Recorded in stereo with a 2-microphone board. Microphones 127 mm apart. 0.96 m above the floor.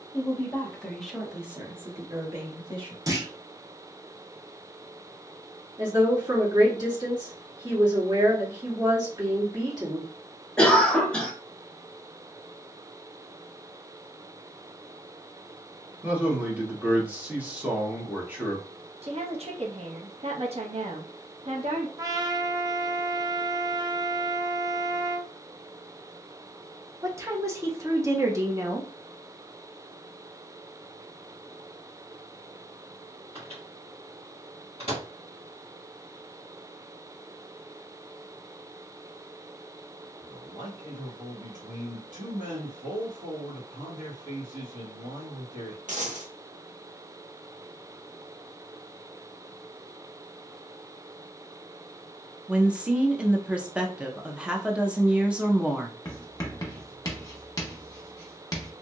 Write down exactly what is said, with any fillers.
"He will be back very shortly, sir," said the urbane official. As though from a great distance he was aware that he was being beaten. Not only did the birds cease song or chirp. She has a trick in hand, that much I know. And I'm darned. What time was he through dinner, do you know? Like interval between two men fall forward upon their faces in line with their... When seen in the perspective of half a dozen years or more,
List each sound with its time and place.
0.1 s a woman speaking: 25° left (ahead or behind), 1.1 m; by 3.0 s 40° right (ahead or behind), 1.5 m
3.1 s a clunk: 25° right (ahead or behind), 0.6 m
5.8 s a woman speaking: 35° right (ahead or behind), 1.8 m
10.6 s a cough: 10° left (ahead or behind), 1.3 m
16.0 s a man speaking: 10° right (ahead or behind), 1.2 m
19.0 s a woman speaking: 55° right (ahead or behind), 0.9 m
22.0 s a trumpet: 30° right (ahead or behind), 0.6 m
27.0 s a woman speaking: 25° right (ahead or behind), 0.7 m
33.4 s a microwave: 50° right (ahead or behind), 1.5 m
40.2 s a man speaking: 75° right (ahead or behind), 1.5 m
45.9 s a dropped coin: 75° right (ahead or behind), 1.1 m
52.5 s a woman speaking: 10° right (ahead or behind), 0.6 m
56.0 s writing: 30° left (ahead or behind), 0.8 m